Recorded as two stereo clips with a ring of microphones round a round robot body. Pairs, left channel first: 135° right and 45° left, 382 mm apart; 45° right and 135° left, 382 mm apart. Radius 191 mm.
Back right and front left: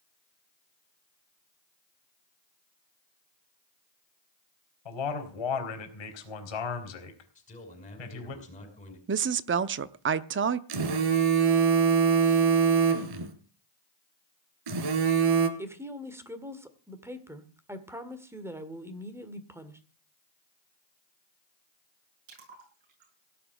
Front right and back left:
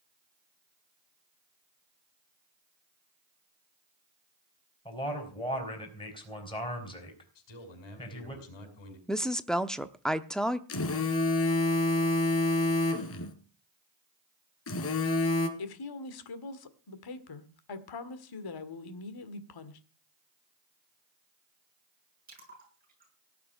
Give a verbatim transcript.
A lot of water in it makes one's arms ache. And you would. Missus Beltrop, I tell you. If he only scribbles the paper, I promise you that I will immediately punish.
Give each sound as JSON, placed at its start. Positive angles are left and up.
{"t": 4.8, "sound": "a man speaking", "azimuth_deg": -120, "distance_m": 4.5}
{"t": 7.3, "sound": "a man speaking", "azimuth_deg": -65, "distance_m": 6.0}
{"t": 9.1, "sound": "a woman speaking", "azimuth_deg": 40, "distance_m": 0.6}
{"t": 10.7, "sound": "a phone buzzing", "azimuth_deg": 10, "distance_m": 2.0}
{"t": 15.6, "sound": "a woman speaking", "azimuth_deg": -35, "distance_m": 1.7}
{"t": 22.3, "sound": "a splash", "azimuth_deg": 65, "distance_m": 8.0}